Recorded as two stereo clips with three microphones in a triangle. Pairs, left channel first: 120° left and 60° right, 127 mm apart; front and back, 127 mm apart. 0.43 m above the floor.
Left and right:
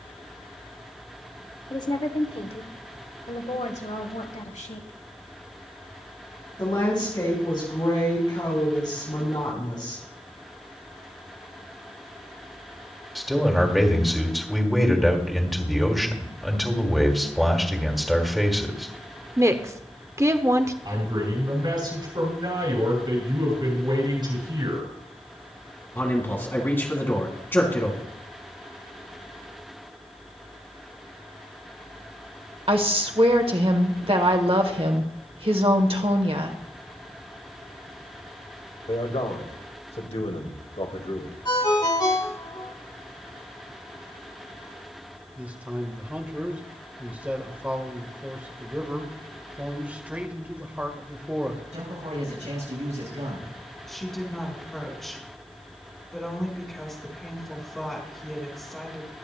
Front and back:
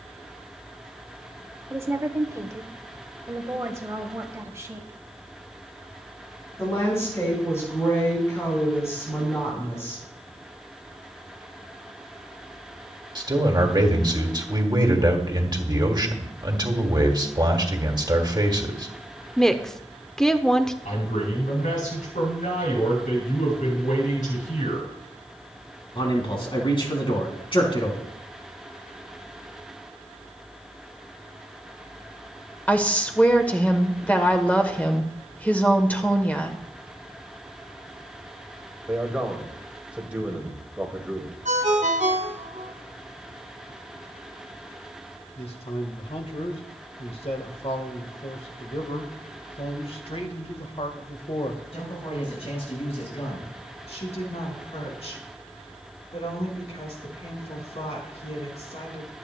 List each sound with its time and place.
1.7 s a woman speaking: 130° left, 1.0 m; by 5.0 s 115° left, 2.5 m
6.6 s a woman speaking: 65° left, 4 m
13.2 s a man speaking: 150° right, 1.8 m
19.4 s a woman speaking: 80° right, 0.8 m
20.9 s a man speaking: 5° right, 7 m
25.9 s a man speaking: 45° left, 3.5 m
32.7 s a woman speaking: 75° right, 1.3 m
38.9 s a man speaking: 100° left, 2 m
41.5 s a ringtone: 175° left, 1.8 m
45.4 s a man speaking: 15° left, 1.6 m
51.7 s a man speaking: 35° right, 7.5 m
53.9 s a woman speaking: 30° left, 4.5 m